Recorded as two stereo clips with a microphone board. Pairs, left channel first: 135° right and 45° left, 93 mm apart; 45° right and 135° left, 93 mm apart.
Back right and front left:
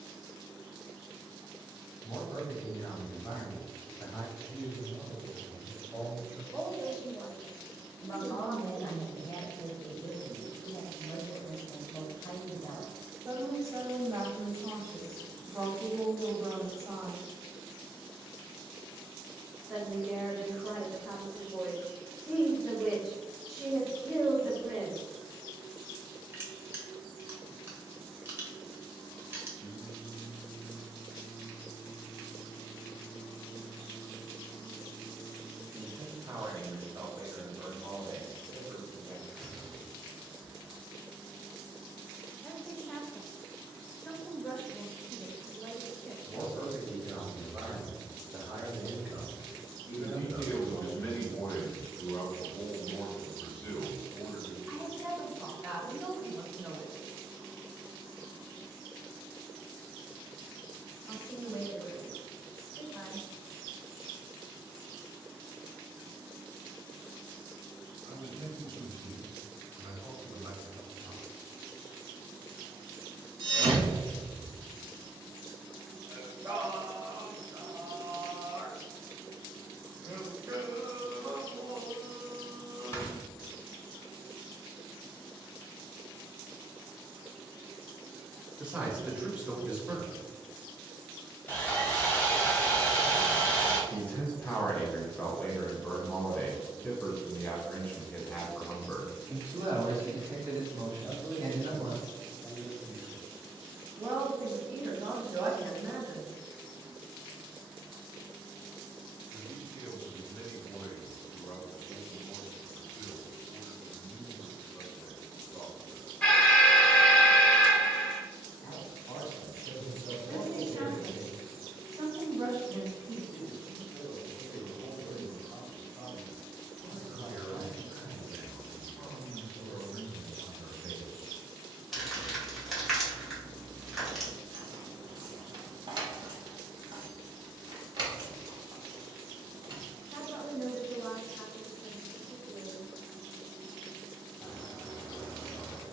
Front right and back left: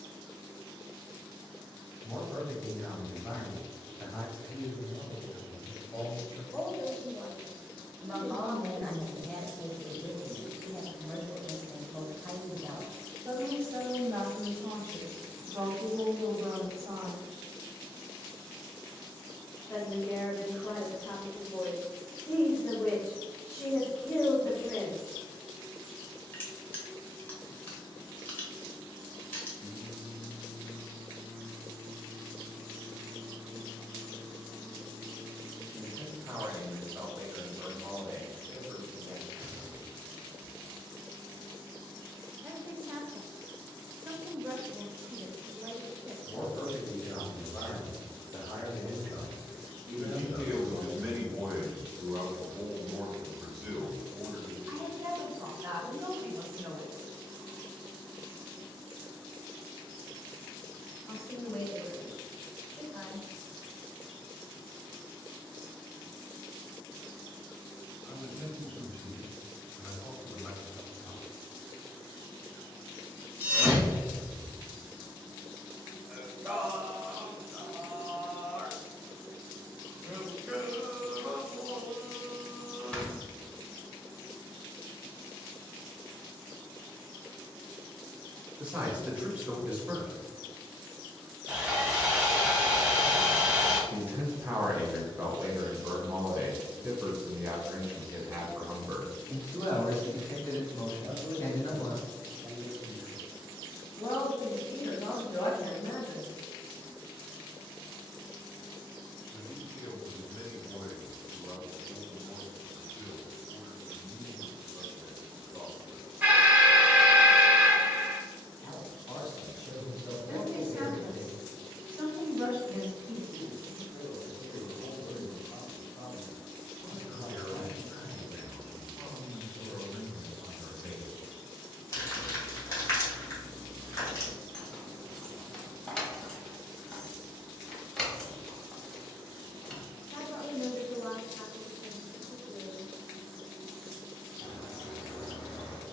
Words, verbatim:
More perfect in your environment. At you as well. All those who are among all men I have met with witnesses, we have commercial instruments both high fidelity. Suddenly settling back unconscious, Joshua rolled over on his side. Suddenly Meriden cried at the top of his voice, "Seize the witch! She has killed the prince!" Powering yourself later and burning all day. Good for prevention. Everything's happening. Something brushed against Peter to light his trip. More perfect in your environment, the higher the income. The details of his many voyages throughout the whole north of Brazil ordered it. I have never thought that, and nobody wants to know it. I'll see the way they were. Goodbye. I was making some tea, and I thought you would like to have a cup. The gods are the good of wood. Besides, the troops don't disperse. The intense power Adrian felt later in Bird Holiday differed from the admiration he had had for Humbert. In two hours, he detected its motion up to an end in the blood. Cellular fusion. Well, since Peter's on to, I can't imagine. The details of his many voyages throughout the whole north of Brazil ordered the numerous suspects of software. Alex Parsons showed himself more conservative. Something brushed against Peter. It is too brittle to carry the whole burden of Thompson's problem. Earlier, I straddled down and saw you sort of wrinkles on your face. Had Butler noted the last half of the sentence particularly?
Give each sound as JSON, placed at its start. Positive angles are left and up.
{"t": 2.0, "sound": "a man speaking", "azimuth_deg": -105, "distance_m": 1.7}
{"t": 4.4, "sound": "a man speaking", "azimuth_deg": -25, "distance_m": 1.3}
{"t": 6.5, "sound": "a woman speaking", "azimuth_deg": 0, "distance_m": 1.0}
{"t": 8.0, "sound": "a woman speaking", "azimuth_deg": -120, "distance_m": 1.1}
{"t": 13.2, "sound": "a woman speaking", "azimuth_deg": 95, "distance_m": 1.6}
{"t": 19.7, "sound": "a woman speaking", "azimuth_deg": -45, "distance_m": 1.2}
{"t": 26.3, "sound": "crushing", "azimuth_deg": 5, "distance_m": 1.0}
{"t": 29.6, "sound": "singing", "azimuth_deg": -75, "distance_m": 0.7}
{"t": 35.7, "sound": "a man speaking", "azimuth_deg": 65, "distance_m": 1.2}
{"t": 39.2, "sound": "tearing paper", "azimuth_deg": 150, "distance_m": 0.8}
{"t": 42.4, "sound": "a woman speaking", "azimuth_deg": 165, "distance_m": 0.9}
{"t": 46.2, "sound": "a man speaking", "azimuth_deg": -40, "distance_m": 1.6}
{"t": 50.0, "sound": "a man speaking", "azimuth_deg": -140, "distance_m": 1.0}
{"t": 54.7, "sound": "a woman speaking", "azimuth_deg": 85, "distance_m": 1.0}
{"t": 61.1, "sound": "a woman speaking", "azimuth_deg": -80, "distance_m": 1.7}
{"t": 68.0, "sound": "a man speaking", "azimuth_deg": 50, "distance_m": 1.9}
{"t": 73.4, "sound": "a thud", "azimuth_deg": 60, "distance_m": 1.3}
{"t": 76.1, "sound": "singing", "azimuth_deg": 60, "distance_m": 0.9}
{"t": 82.9, "sound": "snoring", "azimuth_deg": -115, "distance_m": 0.9}
{"t": 88.6, "sound": "a man speaking", "azimuth_deg": 90, "distance_m": 0.9}
{"t": 91.5, "sound": "sawing", "azimuth_deg": -165, "distance_m": 1.1}
{"t": 93.9, "sound": "a man speaking", "azimuth_deg": 175, "distance_m": 1.1}
{"t": 99.3, "sound": "a man speaking", "azimuth_deg": 0, "distance_m": 1.8}
{"t": 101.0, "sound": "a man speaking", "azimuth_deg": 130, "distance_m": 1.2}
{"t": 104.0, "sound": "a woman speaking", "azimuth_deg": -25, "distance_m": 1.6}
{"t": 109.3, "sound": "a man speaking", "azimuth_deg": -65, "distance_m": 1.9}
{"t": 116.2, "sound": "an alarm", "azimuth_deg": 170, "distance_m": 0.6}
{"t": 118.6, "sound": "a man speaking", "azimuth_deg": -85, "distance_m": 1.8}
{"t": 120.3, "sound": "a woman speaking", "azimuth_deg": 70, "distance_m": 1.4}
{"t": 123.3, "sound": "a man speaking", "azimuth_deg": -25, "distance_m": 1.3}
{"t": 126.8, "sound": "a man speaking", "azimuth_deg": 45, "distance_m": 1.8}
{"t": 131.9, "sound": "crumpling", "azimuth_deg": -45, "distance_m": 1.7}
{"t": 134.5, "sound": "keys jangling", "azimuth_deg": 35, "distance_m": 1.0}
{"t": 140.1, "sound": "a woman speaking", "azimuth_deg": -35, "distance_m": 1.1}
{"t": 144.4, "sound": "a squeak", "azimuth_deg": -60, "distance_m": 1.4}